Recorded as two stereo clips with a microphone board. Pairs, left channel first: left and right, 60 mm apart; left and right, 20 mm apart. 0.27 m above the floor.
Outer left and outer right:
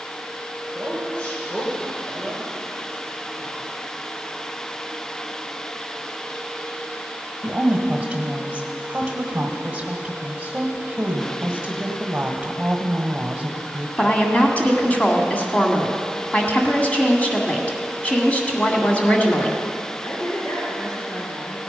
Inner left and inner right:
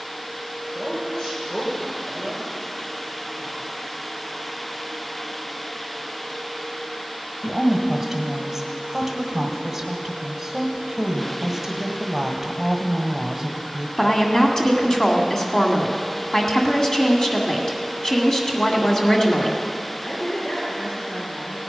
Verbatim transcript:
The only question is how to account for a spectacle so peculiar as to give the lie to all the known laws of the creation. But I am not to be controlled as formerly. My temper has changed of late, changed to what it was originally.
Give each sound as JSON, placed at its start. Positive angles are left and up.
{"t": 0.8, "sound": "a woman speaking", "side_deg": 25, "distance_m": 5.5}
{"t": 7.4, "sound": "a woman speaking", "side_deg": -15, "distance_m": 1.3}
{"t": 14.0, "sound": "a woman speaking", "side_deg": 25, "distance_m": 1.7}
{"t": 20.0, "sound": "a woman speaking", "side_deg": 75, "distance_m": 3.5}